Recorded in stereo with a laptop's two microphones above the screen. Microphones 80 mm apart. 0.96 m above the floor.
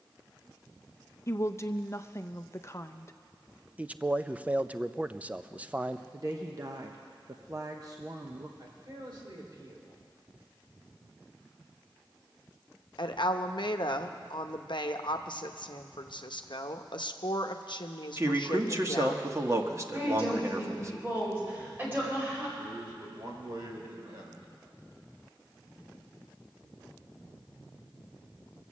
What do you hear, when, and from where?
1.3 s a woman speaking: 35° left (ahead or behind), 0.5 m
3.8 s a man speaking: 15° right (ahead or behind), 0.5 m
6.1 s a woman speaking: 45° right (ahead or behind), 0.9 m
8.6 s a man speaking: 55° right (ahead or behind), 3 m
13.0 s a woman speaking: 65° left (ahead or behind), 0.8 m
18.2 s a man speaking: 35° right (ahead or behind), 1.4 m
19.9 s a woman speaking: 25° right (ahead or behind), 5 m
22.6 s a man speaking: 65° right (ahead or behind), 3.5 m